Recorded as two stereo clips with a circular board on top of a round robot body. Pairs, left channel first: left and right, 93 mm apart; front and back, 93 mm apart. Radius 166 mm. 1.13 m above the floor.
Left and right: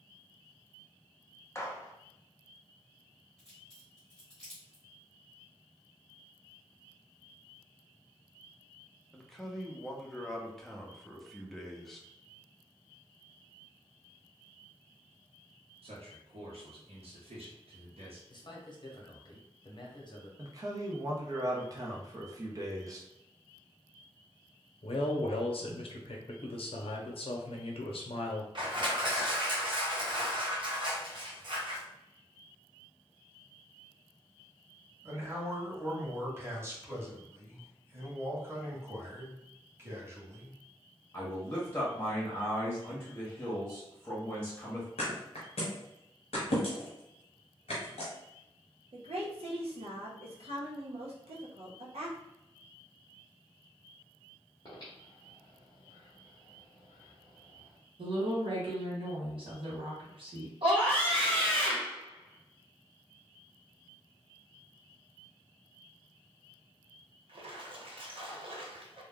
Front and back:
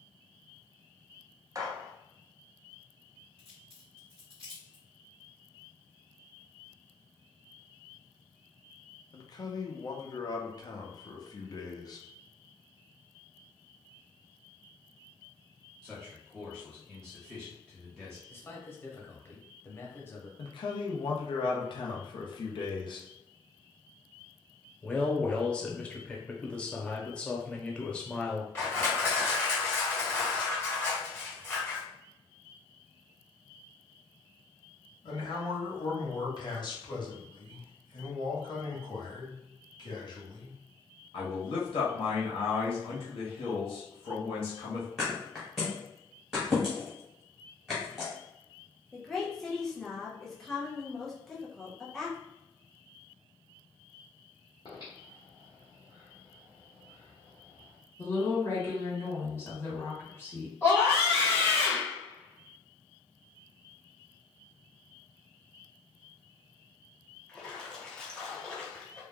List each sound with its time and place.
1.6 s a gunshot: 140° left, 0.8 m
3.4 s a crack: straight behind, 0.8 m
9.1 s a man speaking: 5° left, 0.8 m
15.8 s a man speaking: 80° right, 0.8 m
18.3 s a man speaking: 65° left, 0.9 m
20.4 s a man speaking: 35° right, 0.6 m
24.8 s a man speaking: 80° left, 0.8 m
28.6 s crushing: 65° right, 1.4 m
35.0 s a man speaking: 30° right, 1.3 m
41.1 s a man speaking: 15° left, 0.9 m
45.0 s a thud: 95° left, 0.8 m
48.9 s a woman speaking: 85° right, 0.9 m
54.6 s breathing: 40° left, 0.7 m
58.0 s a woman speaking: 65° right, 1.4 m
60.6 s a scream: 65° right, 1.4 m
67.3 s a splash: 80° right, 0.9 m